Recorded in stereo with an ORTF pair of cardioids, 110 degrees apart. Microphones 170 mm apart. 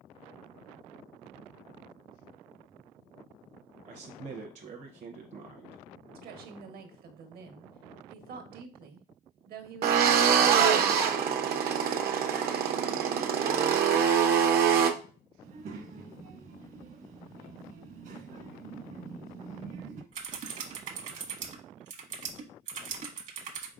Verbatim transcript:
I submit it to every candid mind. Stretching the length of the limb, he thought deeply, though he was...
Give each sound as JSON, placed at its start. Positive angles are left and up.
{"t": 3.9, "sound": "a man speaking", "azimuth_deg": -45, "distance_m": 0.7}
{"t": 6.2, "sound": "a woman speaking", "azimuth_deg": -65, "distance_m": 1.1}
{"t": 9.8, "sound": "a drill", "azimuth_deg": -65, "distance_m": 0.7}
{"t": 15.4, "sound": "a child speaking", "azimuth_deg": -60, "distance_m": 1.4}
{"t": 20.1, "sound": "typing on a keyboard", "azimuth_deg": -50, "distance_m": 1.0}